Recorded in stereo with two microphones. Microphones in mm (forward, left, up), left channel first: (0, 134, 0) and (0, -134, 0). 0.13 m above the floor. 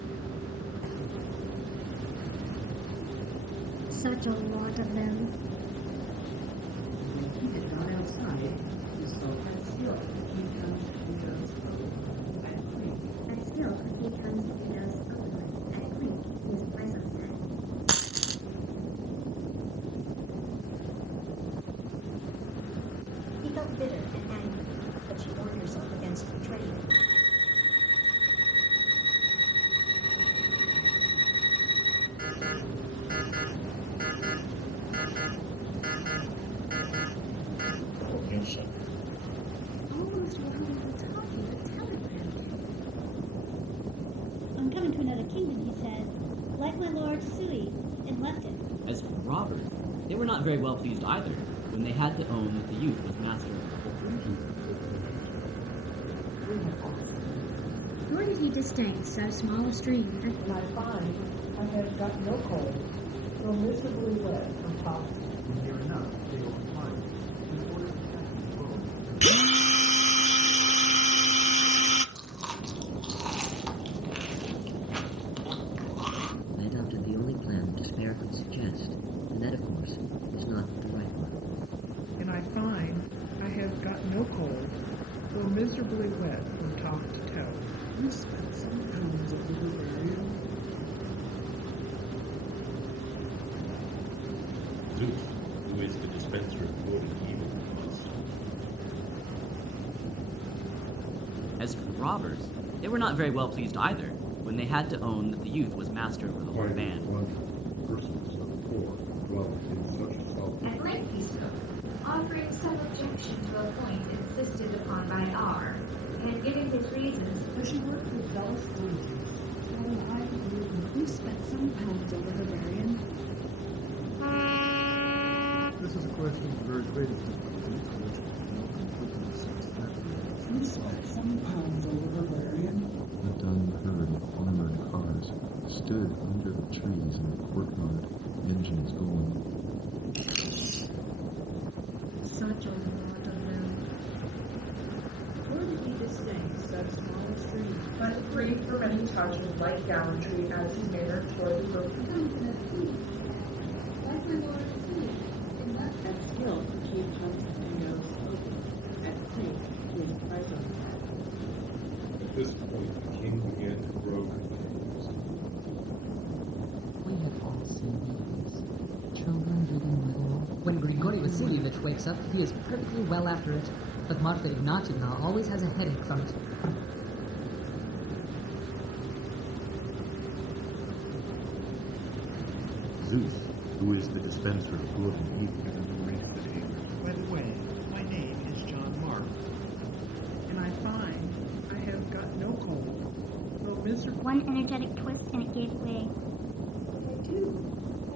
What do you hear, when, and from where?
3.9 s a woman speaking: 30° right (ahead or behind), 1.3 m
7.0 s a man speaking: 50° left (ahead or behind), 3 m
9.4 s a woman speaking: 70° left (ahead or behind), 9 m
13.3 s a woman speaking: 50° left (ahead or behind), 2.5 m
17.9 s a dropped coin: 55° right (ahead or behind), 0.6 m
23.4 s a woman speaking: centre (ahead or behind), 7 m
26.9 s a violin: 25° left (ahead or behind), 0.7 m
32.2 s an alarm: 35° right (ahead or behind), 8 m
37.9 s a man speaking: 35° left (ahead or behind), 3 m
39.9 s a woman speaking: 40° left (ahead or behind), 1.5 m
44.6 s a woman speaking: 25° right (ahead or behind), 2.5 m
48.9 s a man speaking: 25° right (ahead or behind), 1.1 m
54.0 s a man speaking: 70° right (ahead or behind), 4 m
56.4 s a woman speaking: 5° left (ahead or behind), 5.5 m
58.1 s a woman speaking: 40° left (ahead or behind), 1.8 m
60.4 s a woman speaking: 20° left (ahead or behind), 5.5 m
65.5 s a man speaking: 10° right (ahead or behind), 6.5 m
69.2 s a drill: 25° left (ahead or behind), 0.8 m
72.2 s chewing: 5° right (ahead or behind), 1.9 m
76.6 s a man speaking: 60° left (ahead or behind), 1.9 m
82.2 s a woman speaking: 35° left (ahead or behind), 2.0 m
88.0 s a woman speaking: 50° right (ahead or behind), 3 m
94.9 s a man speaking: 50° right (ahead or behind), 3 m
101.6 s a man speaking: centre (ahead or behind), 1.1 m
106.5 s a man speaking: 40° left (ahead or behind), 3 m
110.6 s a woman speaking: 65° left (ahead or behind), 7.5 m
117.5 s a woman speaking: 30° right (ahead or behind), 7 m
120.9 s a woman speaking: 5° left (ahead or behind), 3 m
124.2 s a trumpet: 70° left (ahead or behind), 0.7 m
125.8 s a man speaking: 15° left (ahead or behind), 1.6 m
130.5 s a woman speaking: 25° left (ahead or behind), 7.5 m
133.2 s a man speaking: 20° left (ahead or behind), 1.3 m
140.2 s tape being pulled: 90° left, 9 m
142.2 s a woman speaking: 40° right (ahead or behind), 2 m
145.5 s a woman speaking: 45° right (ahead or behind), 7 m
148.0 s a woman speaking: 40° left (ahead or behind), 9 m
151.9 s a woman speaking: 35° left (ahead or behind), 4.5 m
156.0 s a woman speaking: 45° left (ahead or behind), 4 m
162.2 s a man speaking: 40° left (ahead or behind), 6.5 m
167.0 s a woman speaking: 15° left (ahead or behind), 1.1 m
170.6 s a man speaking: 15° left (ahead or behind), 1.3 m
176.6 s knocking: 15° left (ahead or behind), 2 m
183.0 s a man speaking: 15° right (ahead or behind), 1.2 m
185.7 s a man speaking: 5° left (ahead or behind), 2.5 m
187.0 s a man speaking: 30° right (ahead or behind), 1.7 m
190.5 s a woman speaking: 40° right (ahead or behind), 2 m
194.2 s a woman speaking: 5° left (ahead or behind), 1.1 m
196.9 s a woman speaking: 30° left (ahead or behind), 4.5 m